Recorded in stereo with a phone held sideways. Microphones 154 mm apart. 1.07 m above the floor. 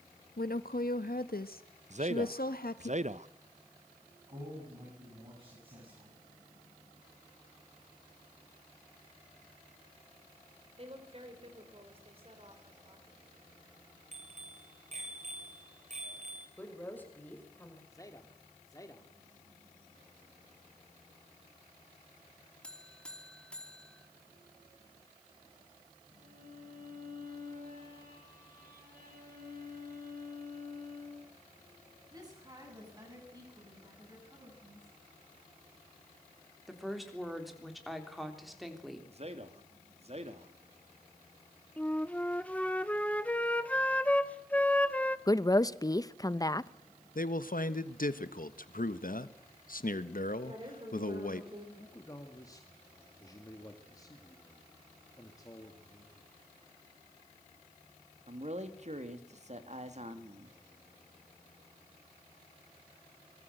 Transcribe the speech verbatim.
When Okoye heard this, Zadok. she was so happy. Zadok. Gold might be more successful. They looked very biblical as they set off the offering. Good roast beef from Zadok. Zadok. The first words which I caught distinctly. Zadok, Zadok. Good roast beef, come back. They will find it difficult to prove that, sneered Beryl with a white. I'm really curious to set eyes on him.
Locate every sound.
0.4 s a woman speaking: 75° left (ahead or behind), 1.4 m
1.9 s a man speaking: 50° right (ahead or behind), 0.7 m
4.3 s a man speaking: 35° right (ahead or behind), 8.5 m
10.8 s a woman speaking: 40° right (ahead or behind), 4.5 m
14.1 s a bicycle bell: 50° right (ahead or behind), 3.5 m
16.6 s a woman speaking: 10° left (ahead or behind), 5.5 m
17.9 s a man speaking: 20° left (ahead or behind), 3 m
22.6 s a buzzer: 5° left (ahead or behind), 2.5 m
26.2 s a violin: 65° right (ahead or behind), 9.5 m
32.1 s a woman speaking: 25° right (ahead or behind), 9 m
36.7 s a woman speaking: centre (ahead or behind), 3.5 m
39.1 s a man speaking: 40° right (ahead or behind), 2 m
41.8 s a flute: 10° left (ahead or behind), 0.8 m
45.3 s a woman speaking: 25° left (ahead or behind), 0.8 m
47.1 s a man speaking: 65° left (ahead or behind), 1.2 m
50.4 s a woman speaking: 35° right (ahead or behind), 4.5 m
51.8 s a man speaking: 25° left (ahead or behind), 2.0 m
58.3 s a man speaking: 50° right (ahead or behind), 2 m